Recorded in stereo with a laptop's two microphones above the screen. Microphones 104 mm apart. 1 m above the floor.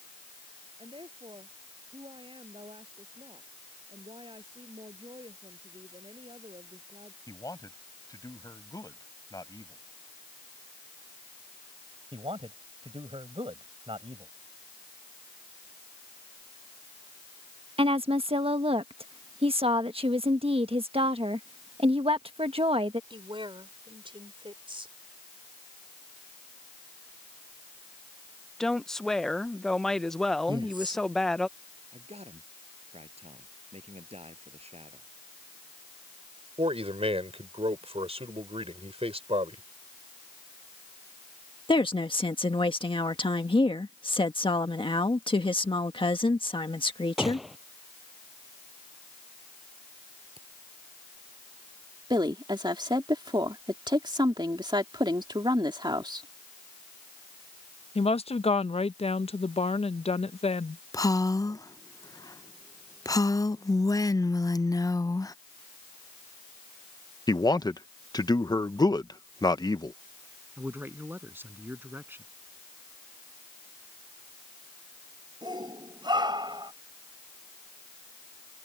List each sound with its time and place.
0.8 s a woman speaking: 55° right (ahead or behind)
7.3 s a man speaking: 35° left (ahead or behind)
12.1 s a man speaking: 65° right (ahead or behind)
17.8 s a woman speaking: 65° right (ahead or behind)
23.1 s a woman speaking: 55° right (ahead or behind)
28.6 s a woman speaking: 5° left (ahead or behind)
30.5 s a woman speaking: 45° right (ahead or behind)
31.9 s a man speaking: 80° right
36.6 s a man speaking: 70° right (ahead or behind)
41.7 s a woman speaking: 55° left (ahead or behind)
47.2 s a gunshot: 5° right (ahead or behind)
50.4 s a camera shutter: 65° right (ahead or behind)
52.1 s a woman speaking: 45° right (ahead or behind)
58.0 s a woman speaking: 75° left (ahead or behind)
60.9 s a woman speaking: 35° left (ahead or behind)
67.3 s a man speaking: 40° left (ahead or behind)
70.6 s a man speaking: 20° right (ahead or behind)
75.4 s a shout: 45° right (ahead or behind)